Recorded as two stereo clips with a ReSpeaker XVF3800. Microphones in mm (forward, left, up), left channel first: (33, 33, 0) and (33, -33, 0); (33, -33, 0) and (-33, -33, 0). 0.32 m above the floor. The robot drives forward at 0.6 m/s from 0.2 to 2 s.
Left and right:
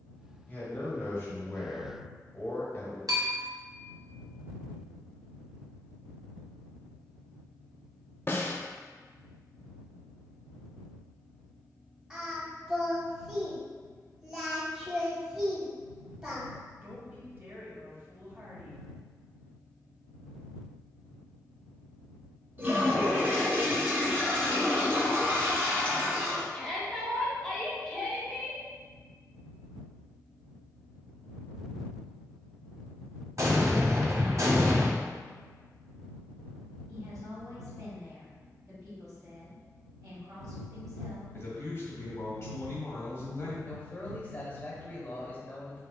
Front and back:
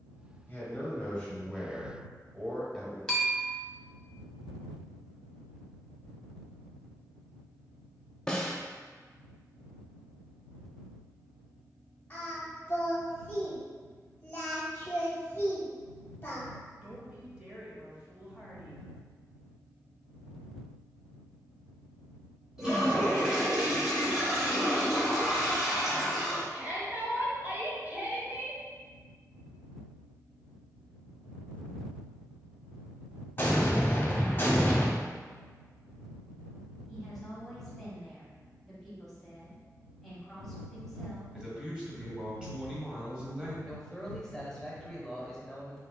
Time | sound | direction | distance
0.5 | a man speaking | 45° left | 1.4 m
3.1 | a bell | 80° right | 0.9 m
8.3 | a snare drum | 70° left | 0.5 m
12.1 | singing | 30° right | 1.2 m
16.8 | a woman speaking | 120° right | 1.1 m
22.6 | a toilet flushing | 110° right | 1.6 m
26.5 | a shout | 175° left | 1.3 m
33.4 | an explosion | 55° right | 0.7 m
36.9 | a woman speaking | 85° right | 1.7 m
41.3 | a man speaking | 115° left | 1.9 m
43.6 | a man speaking | 75° left | 0.9 m